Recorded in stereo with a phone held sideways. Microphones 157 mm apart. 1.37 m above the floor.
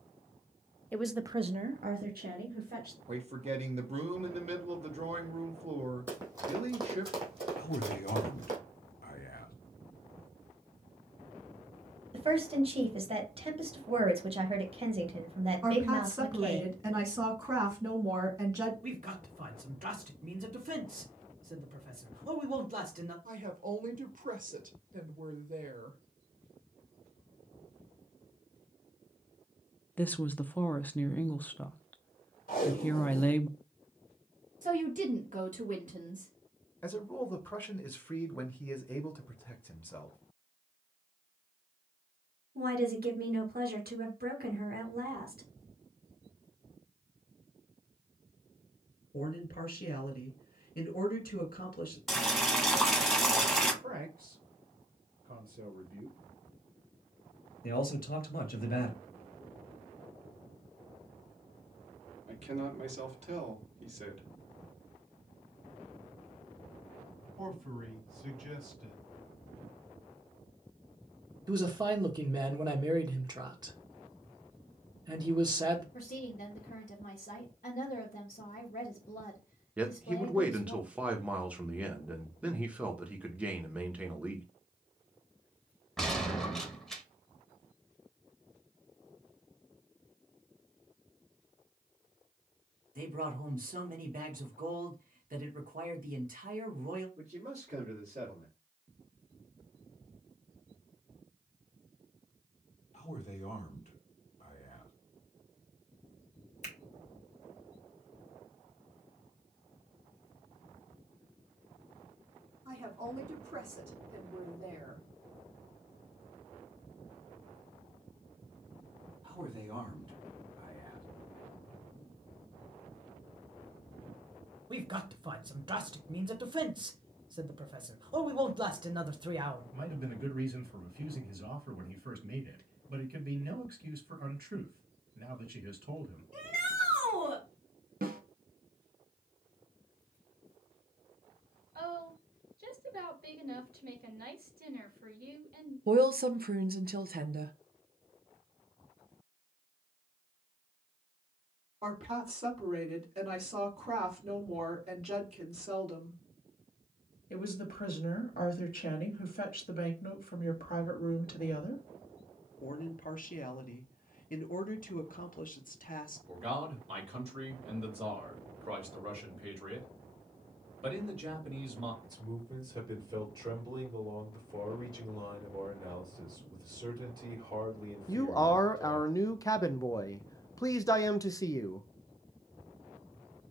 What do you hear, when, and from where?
0.9 s a woman speaking: 10° left (ahead or behind), 0.6 m; by 3.0 s 75° right (ahead or behind), 1.8 m
3.1 s a man speaking: 45° right (ahead or behind), 1.4 m
6.1 s running footsteps: 20° right (ahead or behind), 2.5 m; by 8.6 s 55° right (ahead or behind), 3 m
7.6 s a man speaking: 80° left, 0.9 m
12.1 s a woman speaking: 40° right (ahead or behind), 1.2 m
15.6 s a woman speaking: 25° right (ahead or behind), 2 m
18.8 s a man speaking: 60° right (ahead or behind), 3.5 m
23.2 s a woman speaking: 60° right (ahead or behind), 1.1 m
30.0 s a woman speaking: 10° left (ahead or behind), 0.6 m
32.5 s tape being pulled: 60° left (ahead or behind), 1.9 m
34.6 s a woman speaking: 55° right (ahead or behind), 1.6 m
36.8 s a man speaking: 15° left (ahead or behind), 0.9 m
42.5 s a woman speaking: 80° right, 1.4 m
49.1 s a man speaking: 70° left (ahead or behind), 2 m
52.1 s boiling: centre (ahead or behind), 1.3 m
53.8 s a man speaking: 70° right (ahead or behind), 1.2 m
57.6 s a man speaking: 70° left (ahead or behind), 1.6 m
62.3 s a man speaking: 45° right (ahead or behind), 2.5 m
67.4 s a man speaking: 55° right (ahead or behind), 3.5 m
71.5 s a man speaking: 25° right (ahead or behind), 1.3 m
75.9 s a woman speaking: 55° left (ahead or behind), 1.5 m
79.8 s a man speaking: 10° right (ahead or behind), 1.1 m
86.0 s a gunshot: centre (ahead or behind), 1.1 m
93.0 s a man speaking: 65° right (ahead or behind), 1.8 m
97.2 s a man speaking: 55° right (ahead or behind), 2.5 m
102.9 s a man speaking: 50° left (ahead or behind), 1.9 m
106.6 s a finger snap: 50° left (ahead or behind), 1.4 m
112.7 s a woman speaking: 35° right (ahead or behind), 3.5 m
119.2 s a man speaking: 30° right (ahead or behind), 2.5 m
124.7 s a man speaking: 30° right (ahead or behind), 1.1 m
129.7 s a man speaking: 75° right (ahead or behind), 1.9 m
136.3 s a shout: 60° right (ahead or behind), 3.5 m
138.0 s a snare drum: 70° right (ahead or behind), 0.9 m
141.8 s a woman speaking: 75° right (ahead or behind), 1.6 m
145.9 s a woman speaking: 75° right (ahead or behind), 0.6 m
151.8 s a woman speaking: 45° right (ahead or behind), 2.5 m
157.3 s a woman speaking: 65° left (ahead or behind), 1.7 m
162.6 s a man speaking: 60° left (ahead or behind), 0.9 m
166.3 s a man speaking: 40° right (ahead or behind), 3 m
172.0 s a man speaking: 30° right (ahead or behind), 3.5 m
178.1 s a man speaking: 20° left (ahead or behind), 0.5 m